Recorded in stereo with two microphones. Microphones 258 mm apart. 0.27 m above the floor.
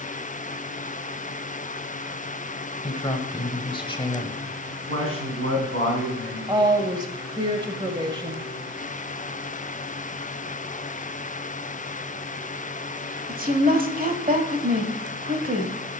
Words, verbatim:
Interrupting Miz Chair. Question, what body name? Always clear to probation. It's your last cab back with me. Quickly.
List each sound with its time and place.
2.8 s a woman speaking: 20° left (ahead or behind), 1.0 m
4.7 s a man speaking: 60° right (ahead or behind), 3 m
6.5 s a woman speaking: 15° right (ahead or behind), 1.0 m
13.3 s a woman speaking: 35° right (ahead or behind), 1.1 m